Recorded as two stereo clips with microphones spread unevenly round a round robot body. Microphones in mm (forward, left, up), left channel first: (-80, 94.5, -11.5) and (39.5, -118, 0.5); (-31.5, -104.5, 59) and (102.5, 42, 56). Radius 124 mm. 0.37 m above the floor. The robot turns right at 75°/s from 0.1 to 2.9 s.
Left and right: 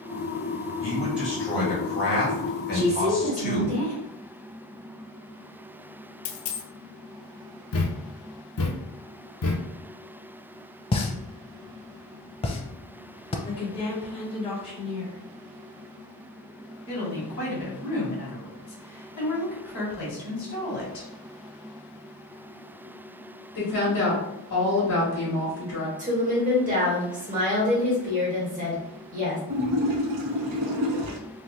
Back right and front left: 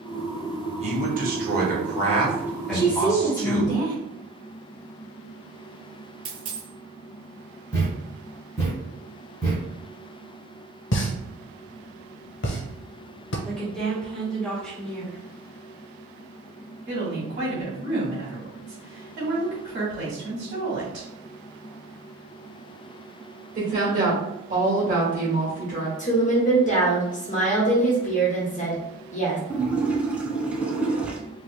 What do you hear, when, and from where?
0.8 s a man speaking: straight ahead, 1.3 m; by 3.7 s 155° left, 1.3 m
2.7 s a woman speaking: 85° right, 1.4 m; by 4.0 s 70° right, 1.4 m
6.2 s a dropped coin: 90° left, 0.6 m
7.7 s a thud: 150° left, 1.1 m
10.9 s a pop: 170° right, 0.5 m
13.4 s a woman speaking: 145° left, 1.2 m
16.9 s a woman speaking: 75° left, 1.9 m
23.6 s a woman speaking: 90° left, 1.8 m
26.0 s a woman speaking: 105° right, 1.5 m
29.5 s a splash: 35° right, 0.6 m